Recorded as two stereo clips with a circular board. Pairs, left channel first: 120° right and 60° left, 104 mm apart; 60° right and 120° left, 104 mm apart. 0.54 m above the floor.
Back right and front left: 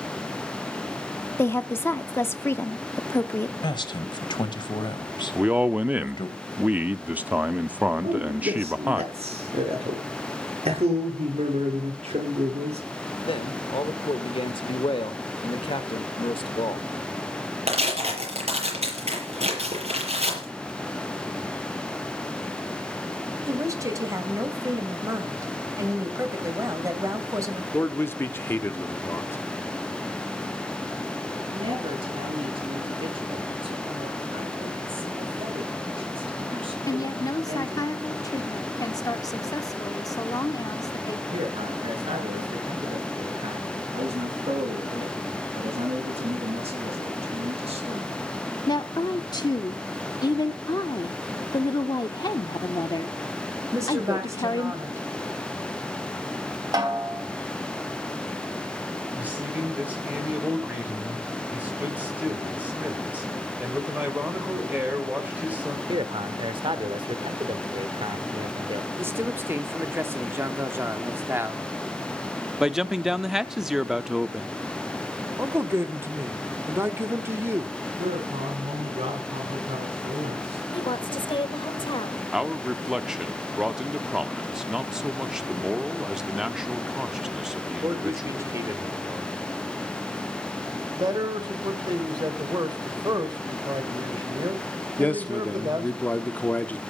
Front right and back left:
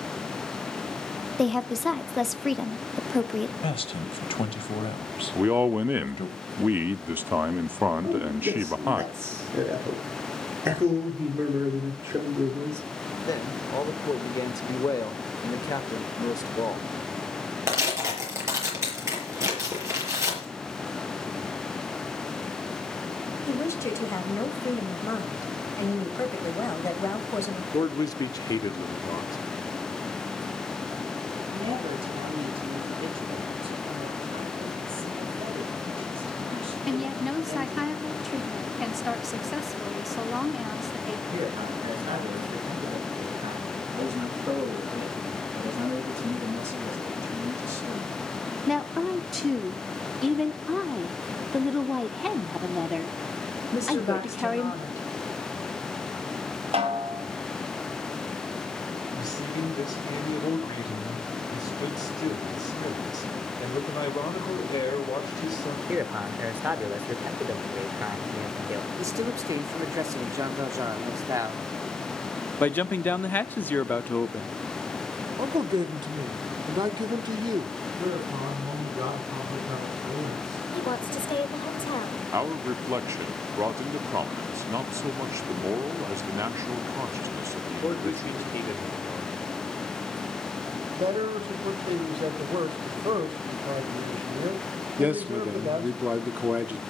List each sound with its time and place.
1.4 s a woman speaking: 150° right, 0.8 m
3.6 s a man speaking: 80° right, 2 m
5.3 s a man speaking: 100° left, 0.6 m
8.0 s a man speaking: 60° left, 7 m
13.2 s a man speaking: 110° right, 1.5 m
17.7 s tearing paper: 60° left, 6 m
23.5 s a woman speaking: 5° left, 2.5 m
27.7 s a man speaking: 70° right, 0.9 m
31.5 s a woman speaking: 90° left, 8 m
36.9 s a woman speaking: 150° right, 1.4 m
41.3 s a man speaking: 85° left, 6.5 m
43.9 s a man speaking: 60° left, 6.5 m
48.7 s a woman speaking: 145° right, 0.9 m
53.7 s a woman speaking: straight ahead, 3 m
56.7 s a snare drum: 110° left, 4 m
59.1 s a man speaking: 10° right, 2.5 m
65.9 s a man speaking: 55° left, 1.6 m
69.0 s a man speaking: 105° left, 1.4 m
72.6 s a man speaking: 20° right, 0.6 m
75.4 s a man speaking: 115° left, 1.4 m
78.0 s a man speaking: 65° left, 7 m
80.7 s a woman speaking: 90° right, 2.5 m
82.3 s a man speaking: 140° left, 0.8 m
87.8 s a man speaking: 5° left, 1.9 m
90.9 s a man speaking: 100° left, 2.5 m
95.0 s a man speaking: straight behind, 1.0 m